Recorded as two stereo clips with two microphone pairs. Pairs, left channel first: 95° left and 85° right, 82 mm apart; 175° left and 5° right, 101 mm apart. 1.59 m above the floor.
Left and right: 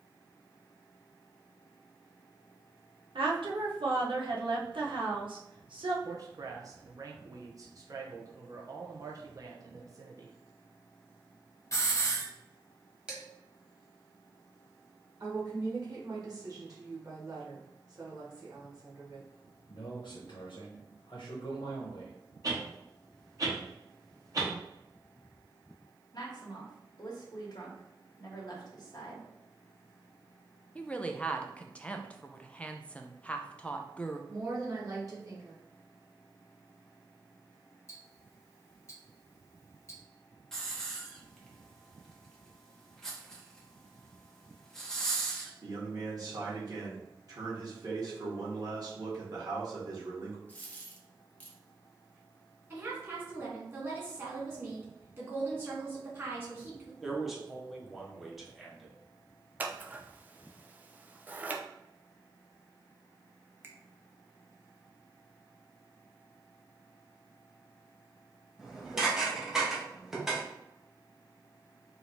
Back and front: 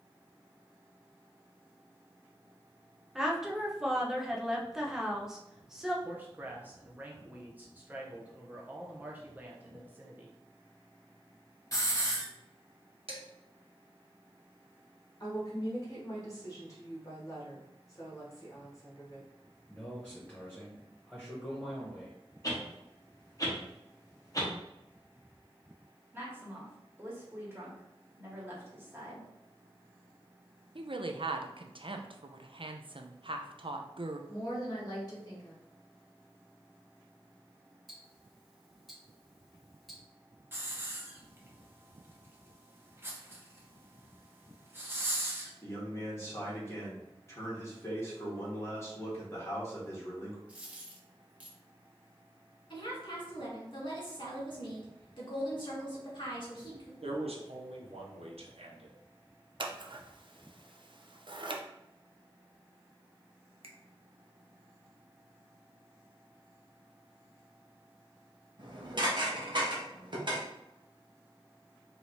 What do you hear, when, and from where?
3.1 s a woman speaking: 90° right, 0.9 m
6.0 s a man speaking: 70° right, 0.7 m
11.7 s a hiss: 130° left, 1.1 m
13.1 s dishes clattering: 5° right, 1.6 m
15.2 s a woman speaking: 130° right, 2 m
19.7 s a man speaking: 100° left, 1.2 m
22.4 s a whoosh: 130° right, 1.2 m
26.1 s a woman speaking: 60° left, 1.6 m
30.8 s a woman speaking: 20° left, 0.6 m
34.3 s a woman speaking: 135° right, 1.9 m
37.9 s ticking: 85° left, 1.1 m
40.5 s a hiss: 15° left, 1.0 m
45.6 s a man speaking: 125° right, 1.9 m
50.5 s a dropped coin: 50° left, 0.9 m
52.7 s a woman speaking: 150° right, 2.0 m
57.0 s a man speaking: straight ahead, 1.2 m
59.6 s scissors: 20° right, 0.5 m
63.6 s a finger snap: 20° right, 0.8 m
68.6 s dishes clattering: 5° right, 1.0 m